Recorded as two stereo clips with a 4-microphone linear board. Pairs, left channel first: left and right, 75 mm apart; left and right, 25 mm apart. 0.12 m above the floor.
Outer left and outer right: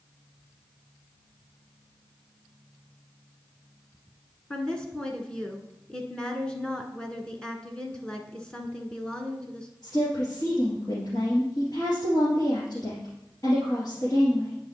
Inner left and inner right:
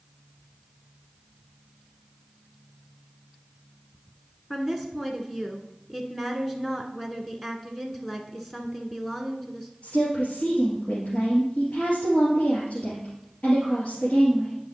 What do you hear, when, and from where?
4.5 s a woman speaking: 10° left (ahead or behind), 1.2 m
9.8 s a woman speaking: 55° left (ahead or behind), 3 m